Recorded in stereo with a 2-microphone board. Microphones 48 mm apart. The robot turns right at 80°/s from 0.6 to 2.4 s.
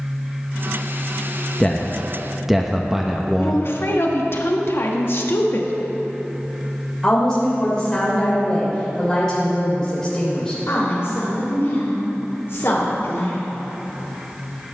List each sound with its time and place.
1.6 s a man speaking: 15° left (ahead or behind), 0.7 m; by 3.7 s 5° right (ahead or behind), 0.7 m
3.4 s a woman speaking: 55° left (ahead or behind), 1.1 m
7.0 s a woman speaking: 15° left (ahead or behind), 3 m
10.7 s a woman speaking: 70° left (ahead or behind), 2.5 m